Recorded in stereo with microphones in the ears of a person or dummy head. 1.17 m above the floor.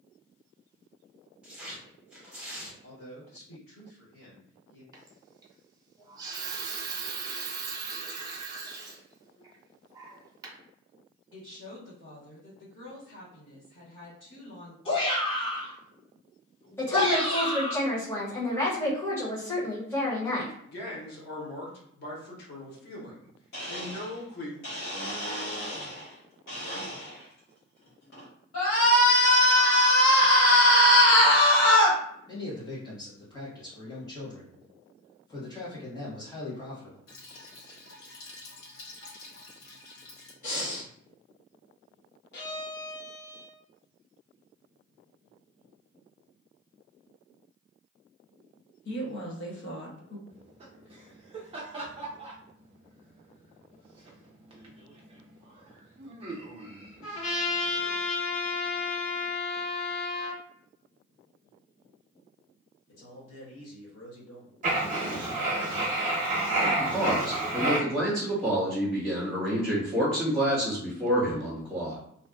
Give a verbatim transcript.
Although, to speak truth for him, he... It showed the father that the girl's happiness had had too long... The Tupperware cans were generous ones, and the raspberry cordial was certainly very nice. Gangs are marked by fraternal feeling, and no quick... Many of the victims of the practice were young children, for the traffic in them was highly profitable. He it was, they thought. It's all dead easy if Rosie don't. He paused, and with a glance of apology began arranging forks and glasses before him on the cloth.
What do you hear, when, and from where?
1.4 s tearing paper: 5° right (ahead or behind), 0.8 m
2.8 s a man speaking: 75° left (ahead or behind), 1.4 m
4.9 s a running tap: 20° right (ahead or behind), 0.6 m
11.3 s a woman speaking: 60° left (ahead or behind), 1.6 m
14.8 s a shout: 30° left (ahead or behind), 1.1 m
16.8 s a woman speaking: 10° left (ahead or behind), 0.9 m
20.7 s a man speaking: 55° left (ahead or behind), 0.9 m
23.5 s a blender: 60° left (ahead or behind), 1.2 m
28.5 s a shout: 80° left, 1.5 m
32.3 s a man speaking: 20° left (ahead or behind), 1.1 m
37.1 s dripping: 60° left (ahead or behind), 1.0 m
40.4 s breathing: 45° left (ahead or behind), 0.8 m
42.3 s a violin: 50° left (ahead or behind), 0.5 m
48.9 s a woman speaking: 55° left (ahead or behind), 0.7 m
50.3 s laughter: 30° right (ahead or behind), 0.7 m
57.0 s a trumpet: 75° left (ahead or behind), 0.9 m
62.9 s a man speaking: 70° left (ahead or behind), 0.7 m
64.6 s writing: 40° right (ahead or behind), 0.8 m
66.8 s a man speaking: 5° left (ahead or behind), 0.7 m